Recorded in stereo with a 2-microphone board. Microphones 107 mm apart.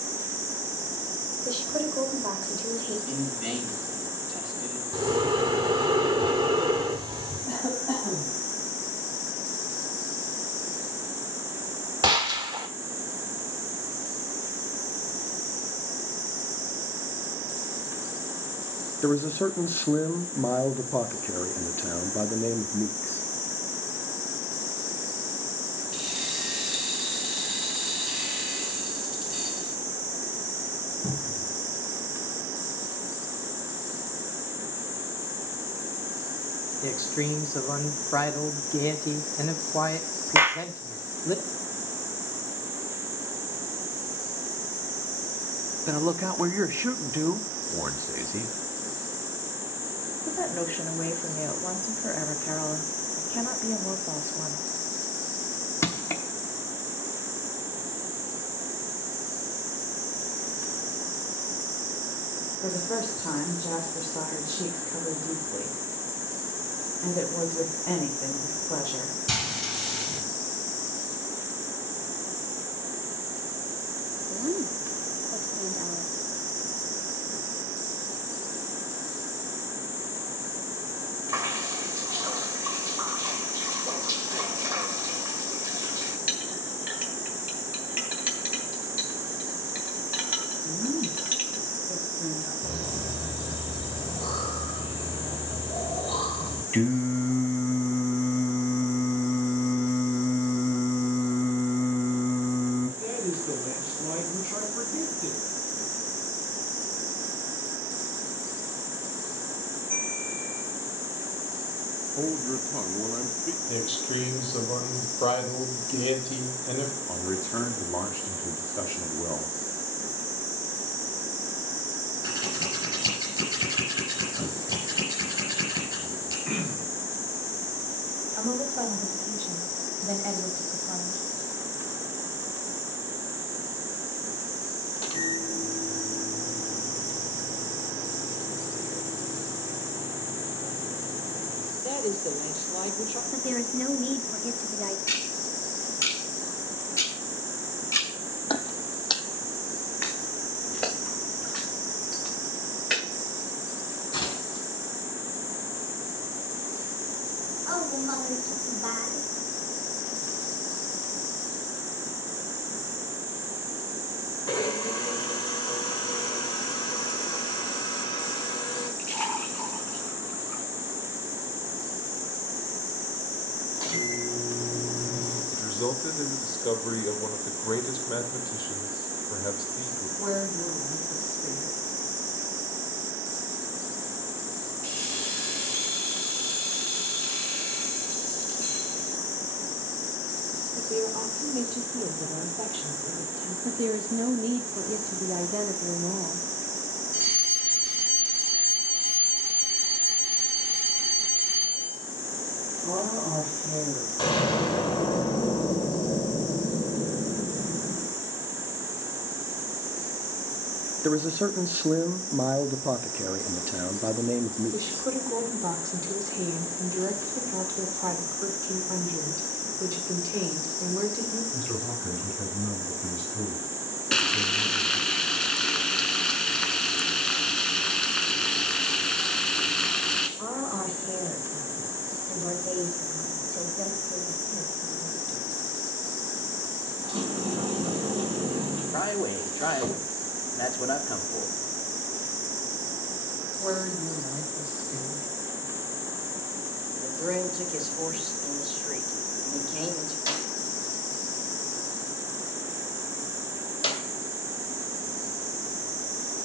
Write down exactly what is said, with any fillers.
They should put a golden box into her cake. In vain. Tested it. There was a certain slim, mild apothecary in the town by the name of Meeks. The extremes of unbridled gaiety and of quiet presentiment lit. Better look out where you're shooting to, warned Stacey. Put that notion away from you once and forever, Carola. It cannot be a more false one. For the first time, Jasper saw her cheek cover deeply, and it was with anything but pleasure. Bonnie, exclaimed Alice. Do that is the landslide which I predicted. Hold your tongue when I'm speaking. The extremes of unbridled gaiety and of... On the return, he launched into a discussion at will. A moment's final hesitation, then Edward took the plunge. That is the landslide which I... But there is no need for it to be like... Oh, the mother took the bag. It resulted in the discovery of one of the greatest mathematicians, perhaps the greatest. Where your life is spared. We are often made to feel that our affections are but temporary. But there is no need for it to be identical in all. Borrow our hair. There was a certain slim, mild apothecary in the town by the name of Meeks. We should put a golden box into his hand and direct him how to apply the perfume unguent which it contained, and where to he... Mister Hawkins would have none but these two. All our cares have gone, and our days are gone, till death will appear from our door. Try away, try away. That's what I've come for. Where your life is spared. The groom took his horse in the street, and he came into...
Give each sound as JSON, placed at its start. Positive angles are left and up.
{"t": 1.4, "sound": "a woman speaking", "side_deg": -40, "distance_m": 2.0}
{"t": 3.1, "sound": "a man speaking", "side_deg": -5, "distance_m": 4.0}
{"t": 4.9, "sound": "breathing", "side_deg": -45, "distance_m": 1.5}
{"t": 7.5, "sound": "a cough", "side_deg": 15, "distance_m": 4.5}
{"t": 12.0, "sound": "a gunshot", "side_deg": -45, "distance_m": 1.1}
{"t": 19.0, "sound": "a man speaking", "side_deg": 20, "distance_m": 0.6}
{"t": 25.9, "sound": "keys jangling", "side_deg": -5, "distance_m": 3.0}
{"t": 31.0, "sound": "a cupboard door", "side_deg": 10, "distance_m": 4.0}
{"t": 36.8, "sound": "a man speaking", "side_deg": 30, "distance_m": 1.0}
{"t": 40.4, "sound": "a clap", "side_deg": -20, "distance_m": 0.5}
{"t": 45.9, "sound": "a man speaking", "side_deg": -25, "distance_m": 0.6}
{"t": 50.3, "sound": "a woman speaking", "side_deg": 20, "distance_m": 0.9}
{"t": 55.8, "sound": "crushing", "side_deg": 25, "distance_m": 1.1}
{"t": 62.6, "sound": "a woman speaking", "side_deg": 35, "distance_m": 1.6}
{"t": 69.3, "sound": "frying", "side_deg": 0, "distance_m": 4.5}
{"t": 74.3, "sound": "a woman speaking", "side_deg": -35, "distance_m": 0.7}
{"t": 81.3, "sound": "dripping", "side_deg": -30, "distance_m": 1.1}
{"t": 86.3, "sound": "a clink", "side_deg": -15, "distance_m": 3.0}
{"t": 90.6, "sound": "a woman speaking", "side_deg": -10, "distance_m": 6.0}
{"t": 92.6, "sound": "laughter", "side_deg": 60, "distance_m": 2.5}
{"t": 96.7, "sound": "singing", "side_deg": 15, "distance_m": 1.8}
{"t": 103.0, "sound": "a man speaking", "side_deg": -15, "distance_m": 6.5}
{"t": 109.9, "sound": "a bell", "side_deg": 10, "distance_m": 6.0}
{"t": 112.2, "sound": "a man speaking", "side_deg": 0, "distance_m": 0.7}
{"t": 113.7, "sound": "a man speaking", "side_deg": 70, "distance_m": 2.0}
{"t": 117.1, "sound": "a man speaking", "side_deg": 30, "distance_m": 1.2}
{"t": 122.2, "sound": "scissors", "side_deg": -35, "distance_m": 5.0}
{"t": 126.5, "sound": "throat clearing", "side_deg": 0, "distance_m": 4.0}
{"t": 128.3, "sound": "a woman speaking", "side_deg": -30, "distance_m": 2.5}
{"t": 135.0, "sound": "a microwave", "side_deg": 60, "distance_m": 1.3}
{"t": 141.8, "sound": "a man speaking", "side_deg": 60, "distance_m": 1.2}
{"t": 143.3, "sound": "a woman speaking", "side_deg": 20, "distance_m": 1.0}
{"t": 145.1, "sound": "ticking", "side_deg": 30, "distance_m": 2.0}
{"t": 148.5, "sound": "footsteps", "side_deg": 60, "distance_m": 1.0}
{"t": 154.1, "sound": "tearing paper", "side_deg": 50, "distance_m": 4.0}
{"t": 157.7, "sound": "a woman speaking", "side_deg": -30, "distance_m": 5.5}
{"t": 164.5, "sound": "a blender", "side_deg": 40, "distance_m": 2.0}
{"t": 169.0, "sound": "a splash", "side_deg": 10, "distance_m": 5.0}
{"t": 173.8, "sound": "a microwave", "side_deg": -35, "distance_m": 5.0}
{"t": 175.5, "sound": "a man speaking", "side_deg": 45, "distance_m": 1.5}
{"t": 180.2, "sound": "a woman speaking", "side_deg": -15, "distance_m": 4.0}
{"t": 184.8, "sound": "keys jangling", "side_deg": 15, "distance_m": 4.0}
{"t": 190.8, "sound": "a woman speaking", "side_deg": -60, "distance_m": 1.4}
{"t": 193.7, "sound": "a woman speaking", "side_deg": -40, "distance_m": 0.7}
{"t": 197.1, "sound": "a fire alarm", "side_deg": -20, "distance_m": 1.8}
{"t": 202.8, "sound": "a woman speaking", "side_deg": -20, "distance_m": 7.0}
{"t": 204.2, "sound": "an explosion", "side_deg": 45, "distance_m": 2.0}
{"t": 211.0, "sound": "a man speaking", "side_deg": -20, "distance_m": 0.6}
{"t": 214.7, "sound": "a woman speaking", "side_deg": -30, "distance_m": 2.0}
{"t": 221.5, "sound": "a man speaking", "side_deg": 5, "distance_m": 6.5}
{"t": 224.1, "sound": "frying", "side_deg": 5, "distance_m": 1.2}
{"t": 230.4, "sound": "a woman speaking", "side_deg": 10, "distance_m": 2.0}
{"t": 237.0, "sound": "a sliding door", "side_deg": -60, "distance_m": 2.5}
{"t": 238.9, "sound": "a man speaking", "side_deg": 45, "distance_m": 1.2}
{"t": 243.6, "sound": "a woman speaking", "side_deg": -10, "distance_m": 4.0}
{"t": 247.0, "sound": "a man speaking", "side_deg": -5, "distance_m": 1.7}
{"t": 250.3, "sound": "a clap", "side_deg": -35, "distance_m": 4.0}
{"t": 253.8, "sound": "a clap", "side_deg": 60, "distance_m": 2.0}